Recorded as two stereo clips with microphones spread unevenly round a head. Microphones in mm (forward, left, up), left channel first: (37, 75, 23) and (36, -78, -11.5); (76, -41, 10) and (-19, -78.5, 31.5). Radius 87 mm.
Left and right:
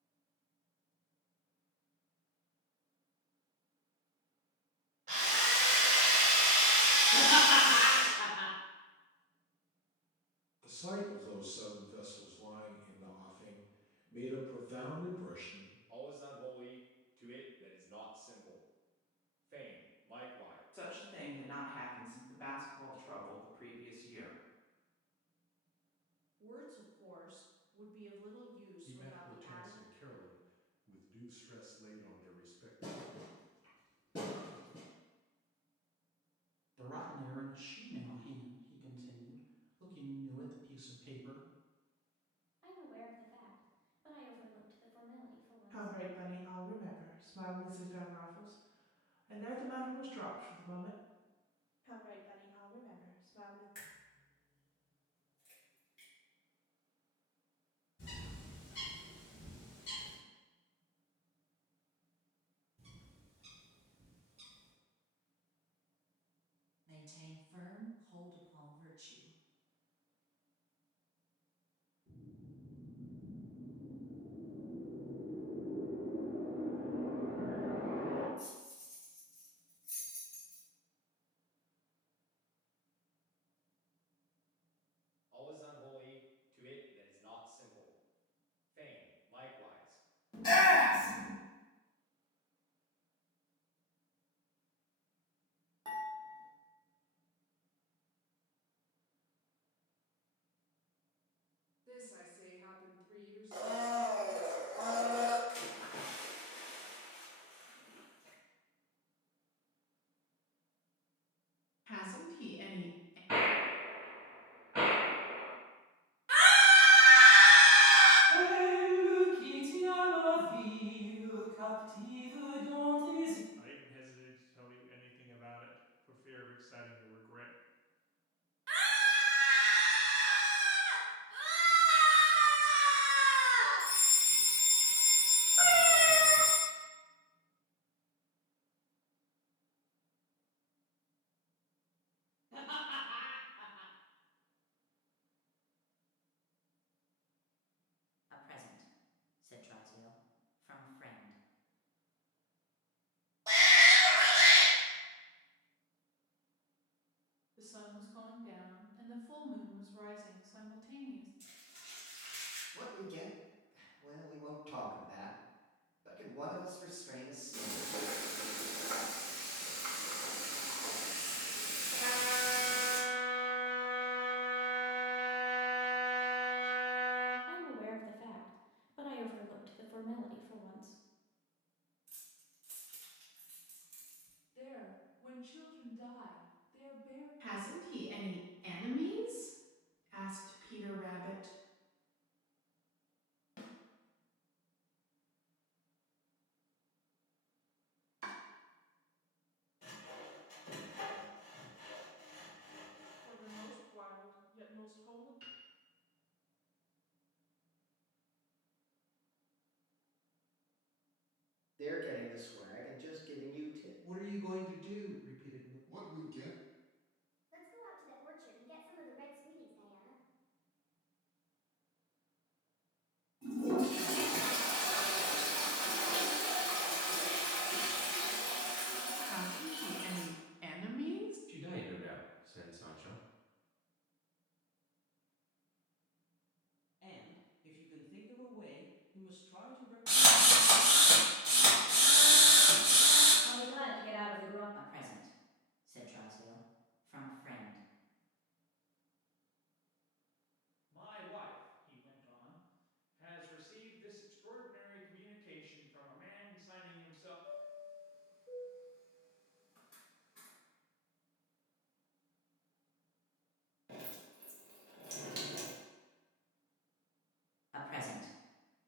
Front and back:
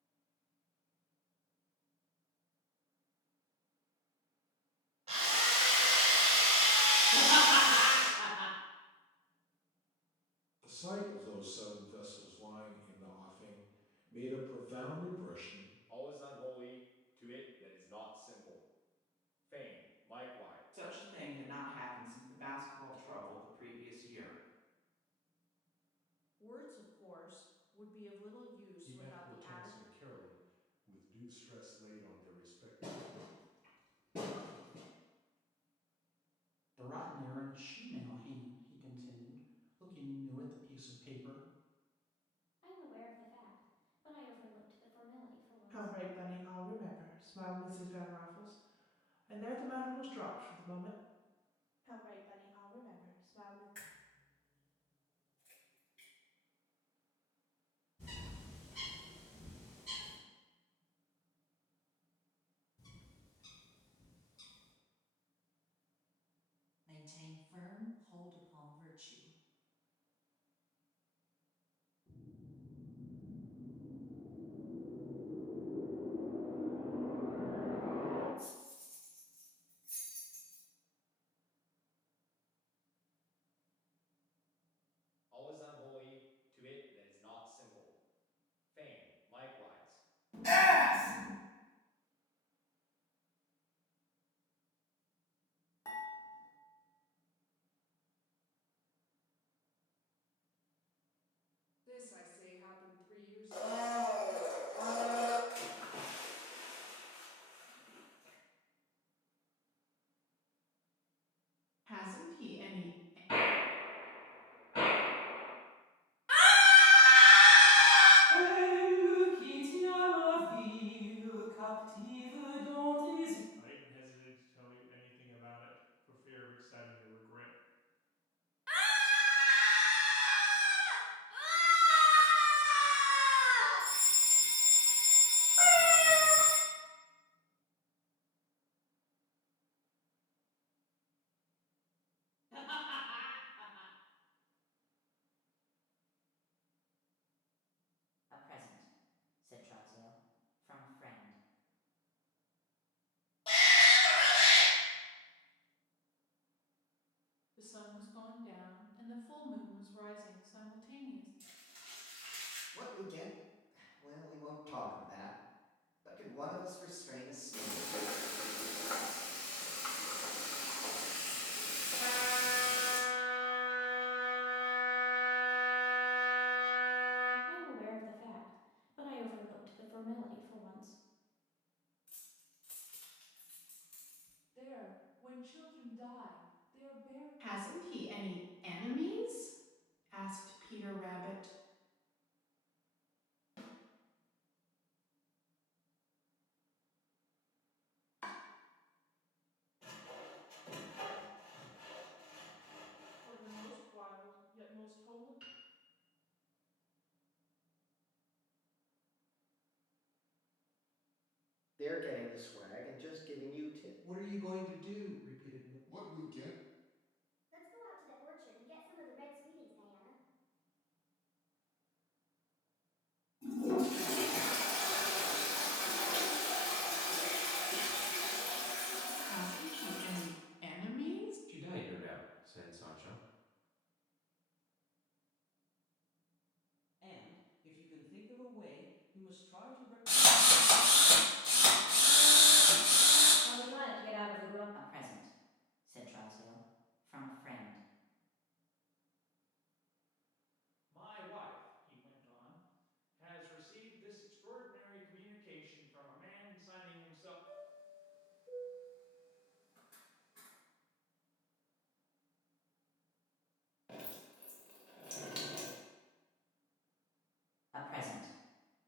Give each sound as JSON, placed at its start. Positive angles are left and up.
{"t": 5.1, "sound": "a drill", "azimuth_deg": -145, "distance_m": 0.8}
{"t": 7.1, "sound": "laughter", "azimuth_deg": 130, "distance_m": 0.9}
{"t": 10.6, "sound": "a man speaking", "azimuth_deg": 180, "distance_m": 1.3}
{"t": 15.9, "sound": "a man speaking", "azimuth_deg": -55, "distance_m": 1.1}
{"t": 20.7, "sound": "a woman speaking", "azimuth_deg": 165, "distance_m": 0.9}
{"t": 26.4, "sound": "a woman speaking", "azimuth_deg": -50, "distance_m": 0.7}
{"t": 28.9, "sound": "a man speaking", "azimuth_deg": -115, "distance_m": 0.9}
{"t": 32.8, "sound": "a thud", "azimuth_deg": 110, "distance_m": 2.0}
{"t": 36.8, "sound": "a woman speaking", "azimuth_deg": -85, "distance_m": 1.2}
{"t": 42.6, "sound": "a woman speaking", "azimuth_deg": -20, "distance_m": 1.1}
{"t": 45.7, "sound": "a woman speaking", "azimuth_deg": -80, "distance_m": 1.6}
{"t": 51.8, "sound": "a woman speaking", "azimuth_deg": 95, "distance_m": 0.9}
{"t": 53.8, "sound": "a crack", "azimuth_deg": 125, "distance_m": 1.2}
{"t": 58.0, "sound": "a bird", "azimuth_deg": 100, "distance_m": 1.1}
{"t": 62.8, "sound": "a bird", "azimuth_deg": -35, "distance_m": 0.6}
{"t": 66.9, "sound": "a woman speaking", "azimuth_deg": -80, "distance_m": 1.6}
{"t": 72.1, "sound": "a whoosh", "azimuth_deg": -70, "distance_m": 1.3}
{"t": 78.4, "sound": "keys jangling", "azimuth_deg": 115, "distance_m": 0.8}
{"t": 85.3, "sound": "a man speaking", "azimuth_deg": -60, "distance_m": 1.2}
{"t": 90.3, "sound": "a shout", "azimuth_deg": 155, "distance_m": 0.8}
{"t": 95.8, "sound": "dishes clattering", "azimuth_deg": -30, "distance_m": 0.7}
{"t": 101.9, "sound": "a woman speaking", "azimuth_deg": -25, "distance_m": 1.0}
{"t": 103.5, "sound": "a blender", "azimuth_deg": -25, "distance_m": 0.7}
{"t": 105.5, "sound": "a splash", "azimuth_deg": 130, "distance_m": 1.0}
{"t": 111.9, "sound": "a woman speaking", "azimuth_deg": 120, "distance_m": 0.6}
{"t": 113.3, "sound": "a gunshot", "azimuth_deg": -15, "distance_m": 1.8}
{"t": 116.3, "sound": "a scream", "azimuth_deg": -65, "distance_m": 0.9}
{"t": 118.3, "sound": "dripping", "azimuth_deg": -40, "distance_m": 1.1}
{"t": 123.6, "sound": "a man speaking", "azimuth_deg": 15, "distance_m": 0.5}
{"t": 128.7, "sound": "a scream", "azimuth_deg": -85, "distance_m": 0.5}
{"t": 133.8, "sound": "a fire alarm", "azimuth_deg": 165, "distance_m": 1.0}
{"t": 135.6, "sound": "a cat meowing", "azimuth_deg": -160, "distance_m": 1.0}
{"t": 142.5, "sound": "laughter", "azimuth_deg": -65, "distance_m": 1.2}
{"t": 148.3, "sound": "a man speaking", "azimuth_deg": 95, "distance_m": 0.6}
{"t": 153.5, "sound": "a shout", "azimuth_deg": -15, "distance_m": 0.6}
{"t": 157.6, "sound": "a woman speaking", "azimuth_deg": -20, "distance_m": 0.8}
{"t": 161.4, "sound": "crumpling", "azimuth_deg": -155, "distance_m": 0.7}
{"t": 162.7, "sound": "a man speaking", "azimuth_deg": -40, "distance_m": 1.3}
{"t": 167.5, "sound": "frying", "azimuth_deg": -60, "distance_m": 1.0}
{"t": 172.0, "sound": "a trumpet", "azimuth_deg": -40, "distance_m": 1.1}
{"t": 177.5, "sound": "a woman speaking", "azimuth_deg": 35, "distance_m": 0.5}
{"t": 182.1, "sound": "keys jangling", "azimuth_deg": -70, "distance_m": 0.6}
{"t": 184.6, "sound": "a woman speaking", "azimuth_deg": 115, "distance_m": 1.0}
{"t": 187.4, "sound": "a woman speaking", "azimuth_deg": -75, "distance_m": 1.4}
{"t": 193.6, "sound": "a snare drum", "azimuth_deg": 50, "distance_m": 0.7}
{"t": 198.2, "sound": "chopping", "azimuth_deg": -60, "distance_m": 1.0}
{"t": 199.8, "sound": "sawing", "azimuth_deg": 120, "distance_m": 1.1}
{"t": 203.2, "sound": "a woman speaking", "azimuth_deg": 150, "distance_m": 1.1}
{"t": 205.4, "sound": "a piano", "azimuth_deg": -95, "distance_m": 0.8}
{"t": 211.8, "sound": "a man speaking", "azimuth_deg": -55, "distance_m": 0.9}
{"t": 214.0, "sound": "a woman speaking", "azimuth_deg": -150, "distance_m": 0.8}
{"t": 215.9, "sound": "a man speaking", "azimuth_deg": -20, "distance_m": 1.5}
{"t": 217.5, "sound": "a woman speaking", "azimuth_deg": -165, "distance_m": 1.1}
{"t": 223.4, "sound": "a toilet flushing", "azimuth_deg": -30, "distance_m": 1.8}
{"t": 229.3, "sound": "a woman speaking", "azimuth_deg": -10, "distance_m": 0.5}
{"t": 231.5, "sound": "a man speaking", "azimuth_deg": -125, "distance_m": 0.8}
{"t": 237.0, "sound": "a woman speaking", "azimuth_deg": 60, "distance_m": 0.7}
{"t": 240.1, "sound": "a drill", "azimuth_deg": -20, "distance_m": 1.4}
{"t": 243.4, "sound": "a woman speaking", "azimuth_deg": 125, "distance_m": 0.7}
{"t": 244.7, "sound": "a man speaking", "azimuth_deg": -80, "distance_m": 1.6}
{"t": 250.9, "sound": "a man speaking", "azimuth_deg": 115, "distance_m": 1.1}
{"t": 257.4, "sound": "a chime", "azimuth_deg": 140, "distance_m": 1.5}
{"t": 263.9, "sound": "dripping", "azimuth_deg": -75, "distance_m": 1.0}
{"t": 267.7, "sound": "a man speaking", "azimuth_deg": 100, "distance_m": 0.7}